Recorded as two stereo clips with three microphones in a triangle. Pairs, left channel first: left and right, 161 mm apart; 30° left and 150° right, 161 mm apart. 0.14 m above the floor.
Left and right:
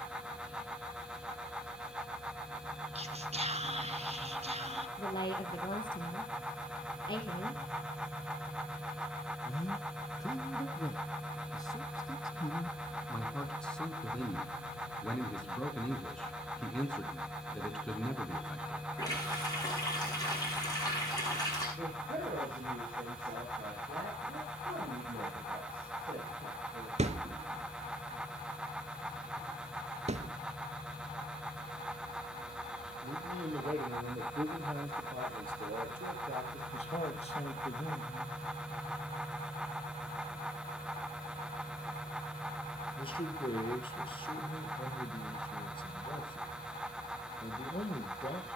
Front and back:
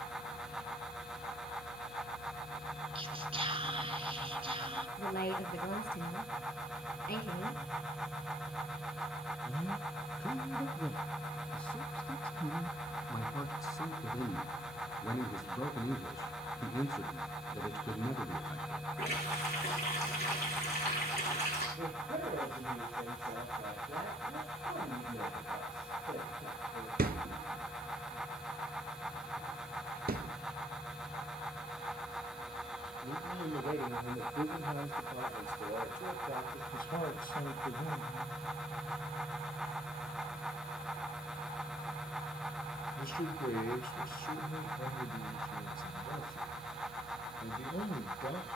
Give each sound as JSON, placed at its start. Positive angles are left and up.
{"t": 3.0, "sound": "whispering", "azimuth_deg": -110, "distance_m": 1.8}
{"t": 5.0, "sound": "a woman speaking", "azimuth_deg": 30, "distance_m": 3.5}
{"t": 9.4, "sound": "a man speaking", "azimuth_deg": 100, "distance_m": 1.1}
{"t": 13.1, "sound": "a man speaking", "azimuth_deg": 15, "distance_m": 1.7}
{"t": 19.0, "sound": "a running tap", "azimuth_deg": 25, "distance_m": 6.5}
{"t": 21.8, "sound": "a woman speaking", "azimuth_deg": -115, "distance_m": 7.5}
{"t": 27.0, "sound": "a thud", "azimuth_deg": -135, "distance_m": 0.5}
{"t": 33.0, "sound": "a man speaking", "azimuth_deg": -115, "distance_m": 4.5}
{"t": 36.7, "sound": "a man speaking", "azimuth_deg": 45, "distance_m": 2.5}
{"t": 43.0, "sound": "a man speaking", "azimuth_deg": 35, "distance_m": 2.5}